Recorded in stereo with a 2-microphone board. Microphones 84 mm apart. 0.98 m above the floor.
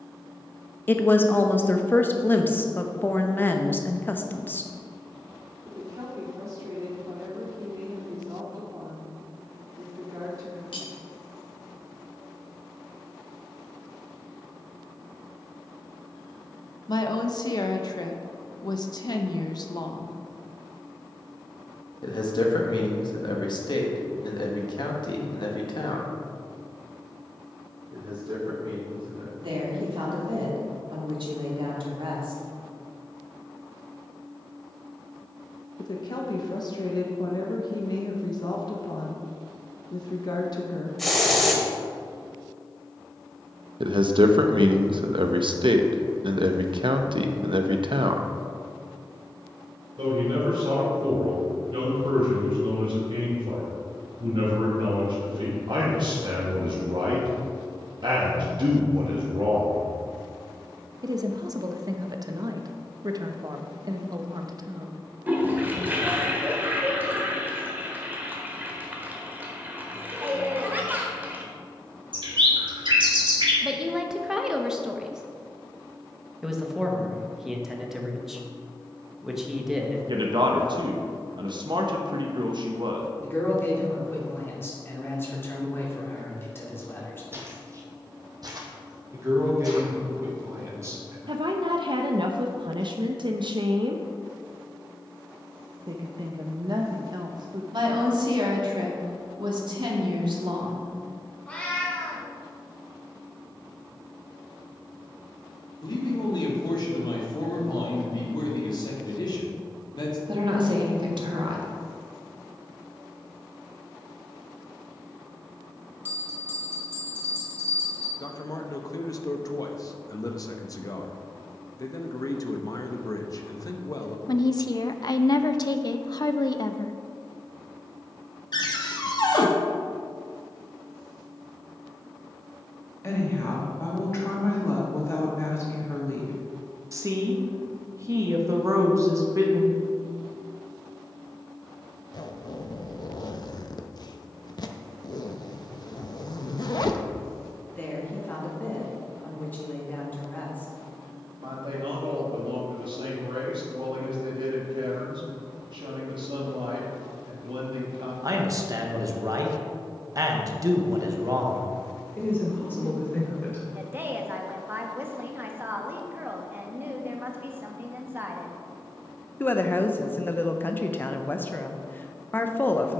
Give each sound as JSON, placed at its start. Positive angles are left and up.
{"t": 0.9, "sound": "a woman speaking", "side_deg": 25, "distance_m": 0.7}
{"t": 5.7, "sound": "a woman speaking", "side_deg": -45, "distance_m": 3.0}
{"t": 10.7, "sound": "cutlery clinking", "side_deg": 85, "distance_m": 1.4}
{"t": 16.9, "sound": "a woman speaking", "side_deg": 50, "distance_m": 0.8}
{"t": 22.0, "sound": "a man speaking", "side_deg": 60, "distance_m": 1.3}
{"t": 27.9, "sound": "a man speaking", "side_deg": -75, "distance_m": 2.5}
{"t": 29.4, "sound": "a woman speaking", "side_deg": -75, "distance_m": 2.0}
{"t": 35.8, "sound": "a woman speaking", "side_deg": 55, "distance_m": 0.9}
{"t": 41.0, "sound": "a hiss", "side_deg": 0, "distance_m": 1.3}
{"t": 43.8, "sound": "a man speaking", "side_deg": -75, "distance_m": 0.7}
{"t": 50.0, "sound": "a man speaking", "side_deg": -80, "distance_m": 3.5}
{"t": 55.7, "sound": "a man speaking", "side_deg": -60, "distance_m": 1.1}
{"t": 61.0, "sound": "a woman speaking", "side_deg": -50, "distance_m": 0.7}
{"t": 65.3, "sound": "a toilet flushing", "side_deg": -20, "distance_m": 1.2}
{"t": 72.1, "sound": "a bird", "side_deg": -70, "distance_m": 1.8}
{"t": 73.6, "sound": "a woman speaking", "side_deg": -5, "distance_m": 0.7}
{"t": 76.4, "sound": "a man speaking", "side_deg": -5, "distance_m": 1.2}
{"t": 80.1, "sound": "a man speaking", "side_deg": -60, "distance_m": 0.9}
{"t": 83.2, "sound": "a man speaking", "side_deg": 25, "distance_m": 2.0}
{"t": 87.3, "sound": "footsteps", "side_deg": -30, "distance_m": 1.4}
{"t": 89.1, "sound": "a man speaking", "side_deg": -35, "distance_m": 2.5}
{"t": 91.3, "sound": "a woman speaking", "side_deg": -65, "distance_m": 0.6}
{"t": 95.9, "sound": "a woman speaking", "side_deg": -55, "distance_m": 0.5}
{"t": 97.7, "sound": "a woman speaking", "side_deg": -60, "distance_m": 1.7}
{"t": 101.5, "sound": "a cat meowing", "side_deg": 15, "distance_m": 2.0}
{"t": 105.8, "sound": "a man speaking", "side_deg": 55, "distance_m": 1.9}
{"t": 110.3, "sound": "a woman speaking", "side_deg": -65, "distance_m": 1.6}
{"t": 116.0, "sound": "a bell", "side_deg": -25, "distance_m": 1.7}
{"t": 118.2, "sound": "a man speaking", "side_deg": 45, "distance_m": 0.7}
{"t": 124.3, "sound": "a woman speaking", "side_deg": 50, "distance_m": 0.5}
{"t": 128.5, "sound": "a cupboard door", "side_deg": 55, "distance_m": 0.9}
{"t": 133.0, "sound": "a woman speaking", "side_deg": 30, "distance_m": 1.8}
{"t": 136.9, "sound": "a woman speaking", "side_deg": -35, "distance_m": 1.2}
{"t": 142.1, "sound": "a zipper", "side_deg": 55, "distance_m": 0.5}
{"t": 147.7, "sound": "a woman speaking", "side_deg": 20, "distance_m": 1.9}
{"t": 151.4, "sound": "a man speaking", "side_deg": -70, "distance_m": 2.0}
{"t": 158.2, "sound": "a man speaking", "side_deg": -40, "distance_m": 1.0}
{"t": 162.2, "sound": "a woman speaking", "side_deg": 25, "distance_m": 3.0}
{"t": 163.7, "sound": "a woman speaking", "side_deg": -25, "distance_m": 1.1}
{"t": 169.4, "sound": "a woman speaking", "side_deg": 25, "distance_m": 0.6}